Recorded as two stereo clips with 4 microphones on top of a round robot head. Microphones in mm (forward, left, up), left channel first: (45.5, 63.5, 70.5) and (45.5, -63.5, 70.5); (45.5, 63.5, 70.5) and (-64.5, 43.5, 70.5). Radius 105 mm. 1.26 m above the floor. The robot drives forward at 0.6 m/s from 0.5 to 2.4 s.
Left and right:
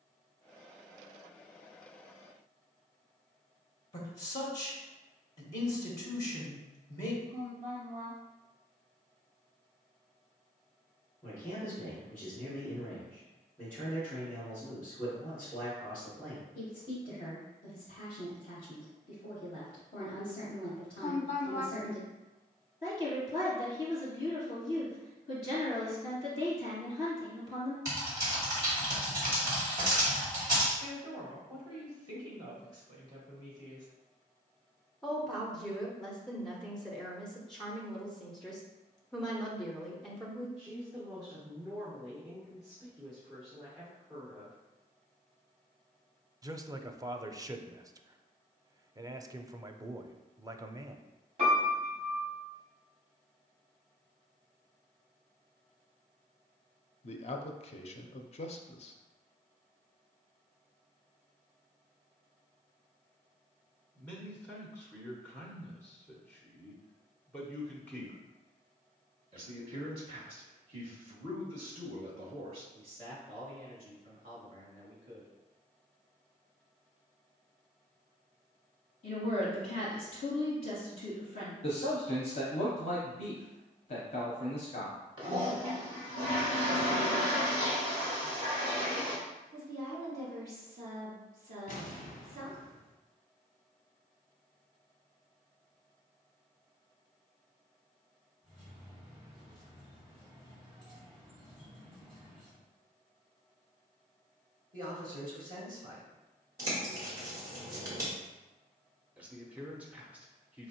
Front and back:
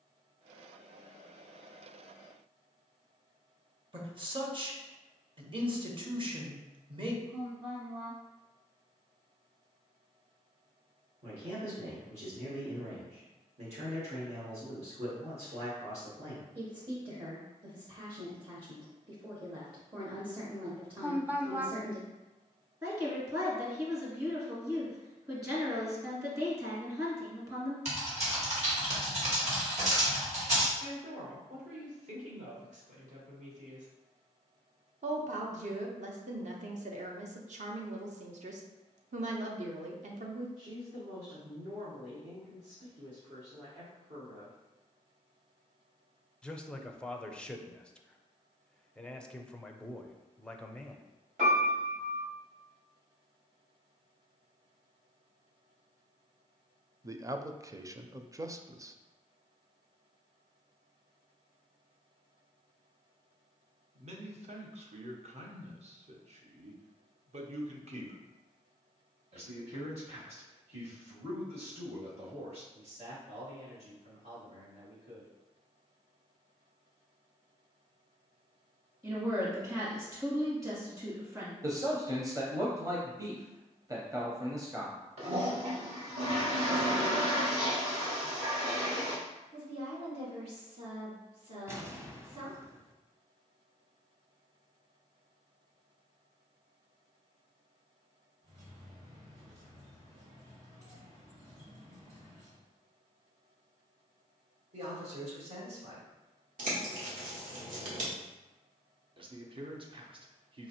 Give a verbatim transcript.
But such an institution may When Canvas Bane, which is nearly in range, they turn their trained animals loose, who at once fly across the plain. He would speak to her of his passionate attachment before he left for an uncertain length of time. Uncertain to Lyca replied that he was a beautiful youth who generally spent the daytime in hunting upon the... Theodora, what are you thinking of? Exclaimed Epimetheus. Oh, pardieu, less than nothing, said Aramis, a charming little seamstress, whom I love dearly, and from whom... She's the most abnormally inconspicuous person I ever heard of. Just like a father should, master. And ask him for my boy, like a man. The application of justice. Many thanks for your kindness, said she, but you can keep him. As the appearance passed, he threw the stool at the horse. We sapped all the energy from Aldebaran that we could. In a word, the cat is totally destitute of friend. The substance that looked like beef that fell from the sky. Was the island ever sub, sub, sunk? The officers were satisfied. As the appearance passed,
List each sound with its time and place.
3.9 s a man speaking: 150° left, 1.2 m
7.3 s a woman speaking: 115° right, 1.0 m
11.2 s a man speaking: 165° left, 1.3 m
16.6 s a woman speaking: 145° left, 1.1 m
21.0 s a woman speaking: 115° left, 0.7 m
22.8 s a woman speaking: 130° left, 2 m
27.9 s typing on a keyboard: 155° right, 1.9 m
30.8 s a woman speaking: 150° right, 1.4 m
35.0 s a woman speaking: 175° left, 0.8 m
40.6 s a woman speaking: 175° right, 1.3 m
46.4 s a man speaking: 60° right, 0.5 m
51.4 s a piano: 140° right, 1.3 m
57.0 s a man speaking: 130° left, 0.5 m
64.0 s a man speaking: 170° left, 0.9 m
69.3 s a man speaking: 140° right, 1.5 m
72.7 s a man speaking: 140° right, 1.9 m
79.0 s a woman speaking: 130° left, 1.9 m
81.6 s a man speaking: 130° left, 0.8 m
85.2 s a toilet flushing: 145° right, 1.6 m
89.5 s a woman speaking: 130° right, 1.9 m
91.7 s an explosion: 120° left, 0.9 m
98.4 s keys jangling: 175° left, 2.0 m
104.7 s a man speaking: 150° right, 1.6 m
106.6 s a bird: 160° right, 1.0 m
109.2 s a man speaking: 165° right, 0.7 m